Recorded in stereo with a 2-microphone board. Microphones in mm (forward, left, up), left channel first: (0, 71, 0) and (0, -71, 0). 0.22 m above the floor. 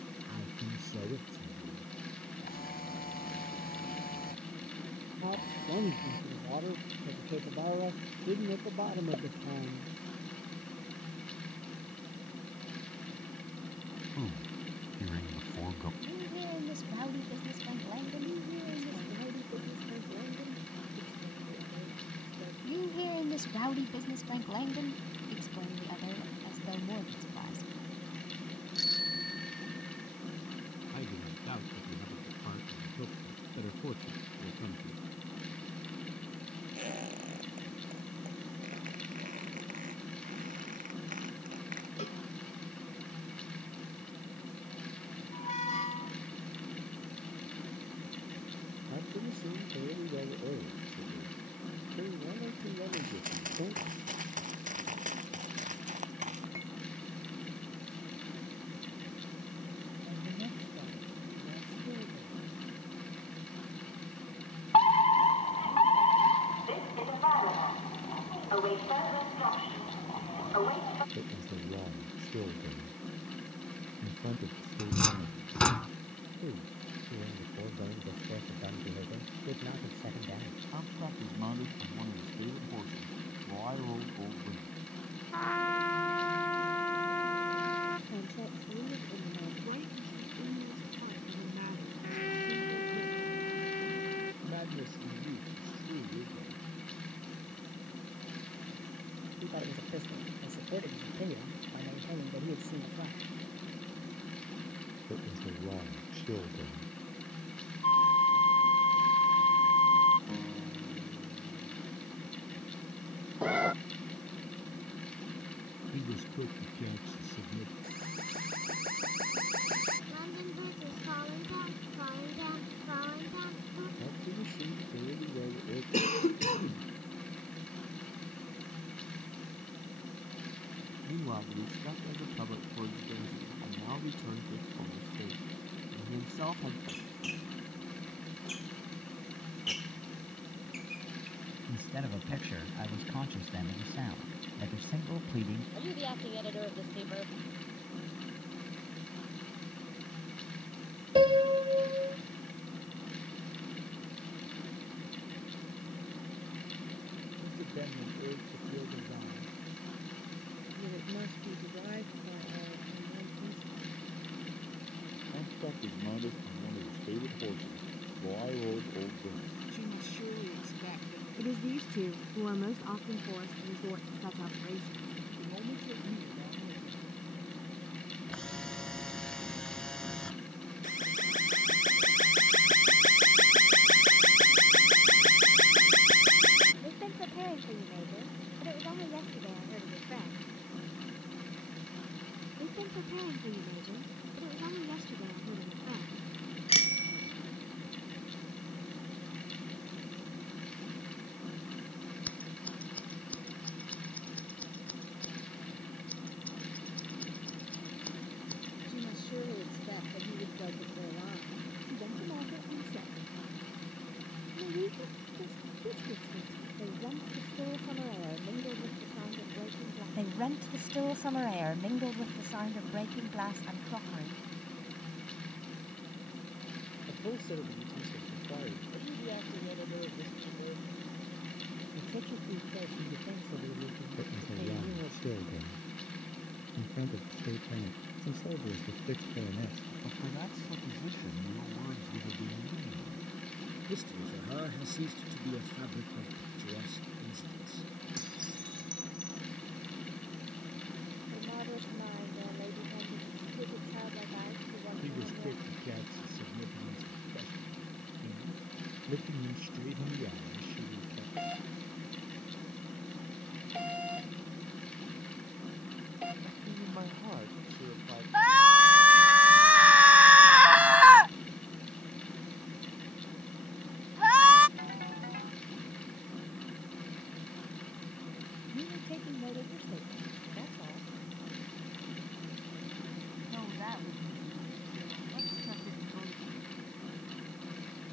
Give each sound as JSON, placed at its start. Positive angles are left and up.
{"t": 0.3, "sound": "a man speaking", "side_deg": -25}
{"t": 2.4, "sound": "a camera shutter", "side_deg": 80}
{"t": 5.2, "sound": "a man speaking", "side_deg": -70}
{"t": 9.1, "sound": "a pop", "side_deg": -55}
{"t": 14.2, "sound": "a man speaking", "side_deg": 15}
{"t": 16.0, "sound": "a woman speaking", "side_deg": -30}
{"t": 18.1, "sound": "a woman speaking", "side_deg": -65}
{"t": 22.6, "sound": "a woman speaking", "side_deg": 30}
{"t": 28.8, "sound": "a bicycle bell", "side_deg": 0}
{"t": 30.9, "sound": "a man speaking", "side_deg": 45}
{"t": 36.8, "sound": "a squeak", "side_deg": -65}
{"t": 42.0, "sound": "a cowbell", "side_deg": 50}
{"t": 45.3, "sound": "a squeak", "side_deg": 50}
{"t": 48.9, "sound": "a man speaking", "side_deg": -70}
{"t": 52.9, "sound": "running footsteps", "side_deg": -65}
{"t": 56.5, "sound": "cutlery clinking", "side_deg": -20}
{"t": 60.0, "sound": "a woman speaking", "side_deg": -50}
{"t": 64.7, "sound": "a fire alarm", "side_deg": 45}
{"t": 71.2, "sound": "a man speaking", "side_deg": -50}
{"t": 74.8, "sound": "a cupboard door", "side_deg": 5}
{"t": 76.4, "sound": "a man speaking", "side_deg": -75}
{"t": 80.7, "sound": "a man speaking", "side_deg": -40}
{"t": 85.3, "sound": "a trumpet", "side_deg": 10}
{"t": 88.1, "sound": "a woman speaking", "side_deg": 45}
{"t": 89.6, "sound": "a woman speaking", "side_deg": -60}
{"t": 92.0, "sound": "a trumpet", "side_deg": 80}
{"t": 94.4, "sound": "a man speaking", "side_deg": -60}
{"t": 99.4, "sound": "a man speaking", "side_deg": -75}
{"t": 105.1, "sound": "a man speaking", "side_deg": 5}
{"t": 107.8, "sound": "a flute", "side_deg": 45}
{"t": 110.3, "sound": "a guitar", "side_deg": 5}
{"t": 113.4, "sound": "a cat meowing", "side_deg": -10}
{"t": 115.9, "sound": "a man speaking", "side_deg": 50}
{"t": 117.8, "sound": "an alarm", "side_deg": -75}
{"t": 120.1, "sound": "singing", "side_deg": -30}
{"t": 124.0, "sound": "a man speaking", "side_deg": 75}
{"t": 125.9, "sound": "a cough", "side_deg": 55}
{"t": 131.1, "sound": "a man speaking", "side_deg": -45}
{"t": 136.9, "sound": "a squeak", "side_deg": 0}
{"t": 141.7, "sound": "a man speaking", "side_deg": -10}
{"t": 145.7, "sound": "a woman speaking", "side_deg": 5}
{"t": 151.2, "sound": "a piano", "side_deg": -35}
{"t": 157.4, "sound": "a man speaking", "side_deg": -65}
{"t": 160.8, "sound": "a woman speaking", "side_deg": -75}
{"t": 165.3, "sound": "a man speaking", "side_deg": 50}
{"t": 169.7, "sound": "a woman speaking", "side_deg": 55}
{"t": 171.4, "sound": "a woman speaking", "side_deg": 5}
{"t": 175.3, "sound": "a woman speaking", "side_deg": -45}
{"t": 178.3, "sound": "a camera shutter", "side_deg": 5}
{"t": 180.8, "sound": "an alarm", "side_deg": 60}
{"t": 186.8, "sound": "a woman speaking", "side_deg": 5}
{"t": 192.6, "sound": "a woman speaking", "side_deg": -35}
{"t": 196.7, "sound": "a bicycle bell", "side_deg": 45}
{"t": 202.2, "sound": "scissors", "side_deg": 10}
{"t": 208.9, "sound": "a woman speaking", "side_deg": 30}
{"t": 211.8, "sound": "a woman speaking", "side_deg": -40}
{"t": 216.8, "sound": "a woman speaking", "side_deg": -5}
{"t": 220.2, "sound": "a woman speaking", "side_deg": -10}
{"t": 227.1, "sound": "a man speaking", "side_deg": 30}
{"t": 228.9, "sound": "a woman speaking", "side_deg": 60}
{"t": 231.9, "sound": "a man speaking", "side_deg": -65}
{"t": 234.2, "sound": "a man speaking", "side_deg": 60}
{"t": 240.0, "sound": "a man speaking", "side_deg": 25}
{"t": 243.9, "sound": "a man speaking", "side_deg": -30}
{"t": 248.2, "sound": "dishes clattering", "side_deg": -30}
{"t": 251.3, "sound": "a woman speaking", "side_deg": -65}
{"t": 255.0, "sound": "a man speaking", "side_deg": -75}
{"t": 261.4, "sound": "a doorbell", "side_deg": -10}
{"t": 266.4, "sound": "a man speaking", "side_deg": -35}
{"t": 268.3, "sound": "a shout", "side_deg": -10}
{"t": 274.8, "sound": "a ringtone", "side_deg": -85}
{"t": 278.7, "sound": "a man speaking", "side_deg": 10}
{"t": 283.5, "sound": "a woman speaking", "side_deg": -20}
{"t": 285.3, "sound": "a bicycle bell", "side_deg": -80}